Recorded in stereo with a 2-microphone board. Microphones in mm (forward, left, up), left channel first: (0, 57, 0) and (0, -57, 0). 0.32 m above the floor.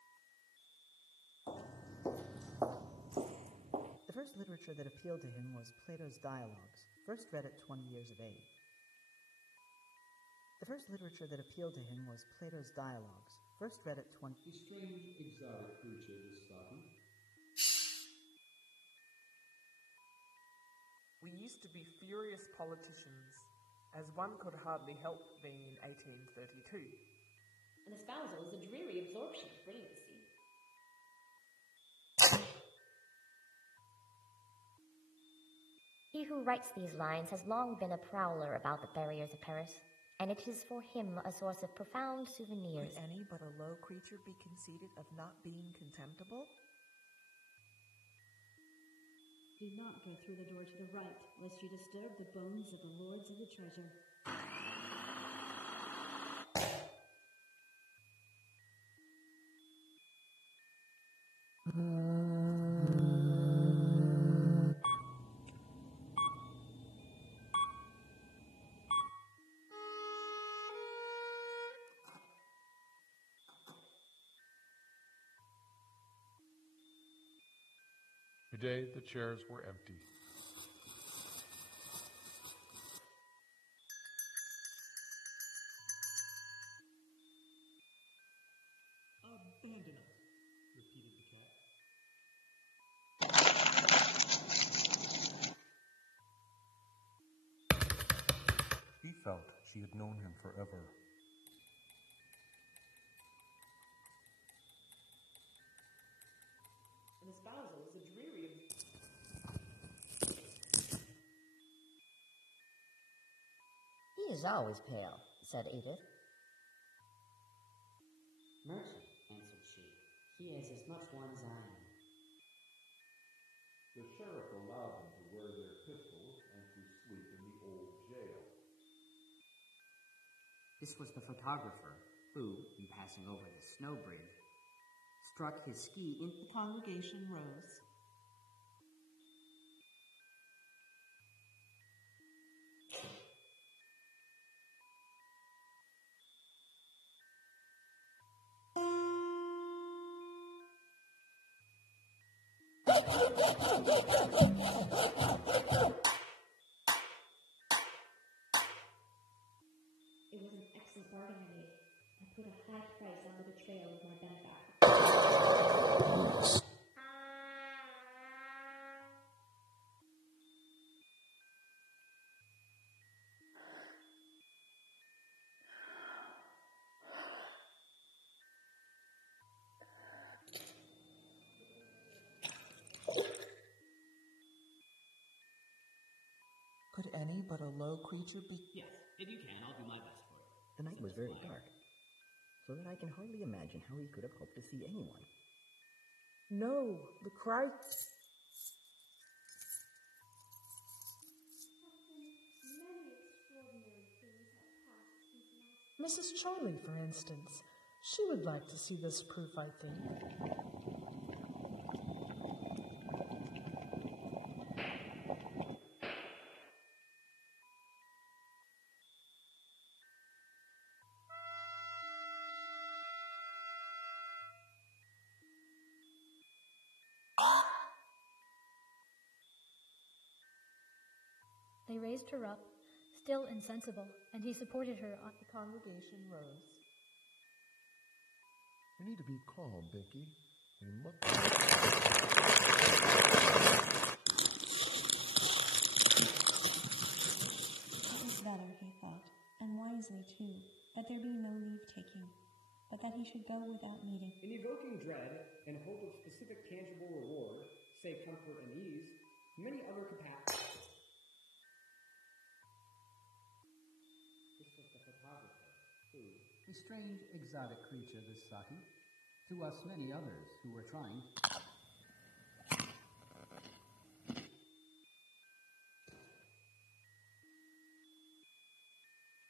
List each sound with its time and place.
1.5 s footsteps: 50° left (ahead or behind), 0.9 m; by 4.0 s 75° right (ahead or behind), 1.2 m
4.1 s a man speaking: 30° right (ahead or behind), 1.2 m
10.6 s a man speaking: 30° left (ahead or behind), 1.0 m
14.4 s a man speaking: 60° right (ahead or behind), 6.5 m
17.6 s a hiss: 45° left (ahead or behind), 2.5 m
21.2 s a woman speaking: 25° right (ahead or behind), 1.7 m
27.9 s a woman speaking: 10° right (ahead or behind), 8 m
32.2 s tape being pulled: 25° right (ahead or behind), 0.9 m
36.1 s a woman speaking: 10° right (ahead or behind), 1.3 m
42.8 s a woman speaking: 20° right (ahead or behind), 1.2 m
49.6 s a woman speaking: 65° left (ahead or behind), 3 m
54.2 s a blender: 15° left (ahead or behind), 1.0 m
56.5 s breaking glass: 30° left (ahead or behind), 10 m
61.7 s singing: 25° right (ahead or behind), 0.8 m
64.8 s a camera shutter: 65° left (ahead or behind), 1.4 m
69.7 s a violin: 30° left (ahead or behind), 1.7 m
71.9 s a microwave: 30° right (ahead or behind), 3 m
78.5 s a man speaking: 5° right (ahead or behind), 1.0 m
80.0 s tearing paper: 45° left (ahead or behind), 2.5 m
83.9 s a bell: 25° right (ahead or behind), 1.0 m
89.2 s a man speaking: 50° right (ahead or behind), 4 m
93.2 s crumpling: 55° left (ahead or behind), 0.5 m
97.7 s typing on a keyboard: 10° right (ahead or behind), 0.6 m
99.0 s a man speaking: 25° left (ahead or behind), 1.5 m
101.5 s ticking: 85° right, 5.5 m
107.2 s a woman speaking: 20° right (ahead or behind), 8.5 m
108.7 s tearing paper: 20° left (ahead or behind), 1.9 m
114.2 s a woman speaking: 35° left (ahead or behind), 1.1 m
118.6 s a man speaking: 30° right (ahead or behind), 8 m
124.0 s a man speaking: 15° left (ahead or behind), 9 m
130.8 s a man speaking: 25° left (ahead or behind), 3 m
136.4 s a woman speaking: 65° left (ahead or behind), 2.5 m
142.9 s tape being pulled: 15° left (ahead or behind), 8.5 m
148.8 s a guitar: 80° left, 5.5 m
152.9 s scissors: 50° left (ahead or behind), 1.1 m
156.0 s a clap: 35° right (ahead or behind), 1.9 m
160.3 s a woman speaking: 65° right (ahead or behind), 6.5 m
164.8 s a drill: 35° right (ahead or behind), 0.5 m
167.0 s a trumpet: 5° right (ahead or behind), 6 m
173.6 s breathing: 35° right (ahead or behind), 1.6 m
180.5 s dishes clattering: 50° right (ahead or behind), 4 m
182.4 s a splash: 40° left (ahead or behind), 3 m
186.9 s a woman speaking: 35° right (ahead or behind), 1.2 m
188.7 s a man speaking: 65° left (ahead or behind), 4 m
190.8 s a man speaking: 15° right (ahead or behind), 1.2 m
196.5 s a woman speaking: 30° right (ahead or behind), 1.0 m
197.8 s keys jangling: 30° left (ahead or behind), 1.2 m
201.8 s a woman speaking: 10° left (ahead or behind), 9 m
206.0 s a woman speaking: 40° left (ahead or behind), 1.6 m
209.9 s boiling: 65° right (ahead or behind), 0.8 m
214.8 s a gunshot: centre (ahead or behind), 2.5 m
221.3 s a trumpet: 25° right (ahead or behind), 1.2 m
227.4 s an alarm: 55° right (ahead or behind), 3 m
231.9 s a woman speaking: 10° left (ahead or behind), 1.6 m
235.4 s a woman speaking: 35° right (ahead or behind), 1.6 m
239.0 s a man speaking: 15° left (ahead or behind), 1.2 m
241.2 s crumpling: 20° left (ahead or behind), 0.5 m
244.3 s crushing: 50° right (ahead or behind), 1.8 m
248.1 s a woman speaking: 55° right (ahead or behind), 2.5 m
254.4 s a man speaking: 80° left, 6 m
260.5 s breaking glass: 20° right (ahead or behind), 7.5 m
264.6 s a man speaking: 10° left (ahead or behind), 5.5 m
266.7 s a man speaking: 30° right (ahead or behind), 1.9 m
271.4 s chewing: 15° right (ahead or behind), 1.1 m
276.0 s an explosion: 35° left (ahead or behind), 6.5 m